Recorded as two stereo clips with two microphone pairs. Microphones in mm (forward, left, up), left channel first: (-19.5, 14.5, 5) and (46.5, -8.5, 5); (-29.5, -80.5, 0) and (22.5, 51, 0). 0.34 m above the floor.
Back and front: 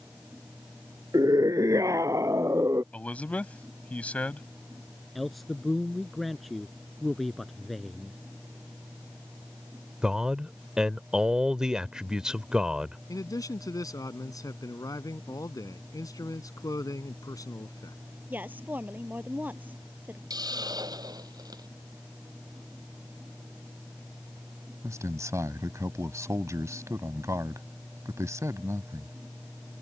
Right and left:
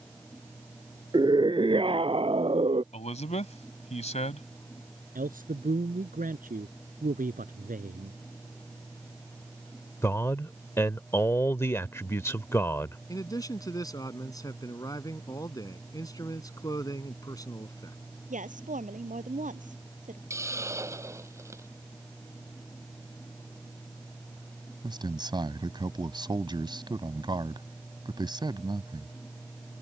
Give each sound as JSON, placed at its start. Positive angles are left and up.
{"t": 1.1, "sound": "a scream", "azimuth_deg": 10}
{"t": 2.9, "sound": "a man speaking", "azimuth_deg": -135}
{"t": 5.2, "sound": "a man speaking", "azimuth_deg": 70}
{"t": 10.0, "sound": "a man speaking", "azimuth_deg": -80}
{"t": 13.1, "sound": "a man speaking", "azimuth_deg": -175}
{"t": 18.3, "sound": "a woman speaking", "azimuth_deg": 45}
{"t": 20.3, "sound": "a hiss", "azimuth_deg": 0}
{"t": 24.8, "sound": "a man speaking", "azimuth_deg": 15}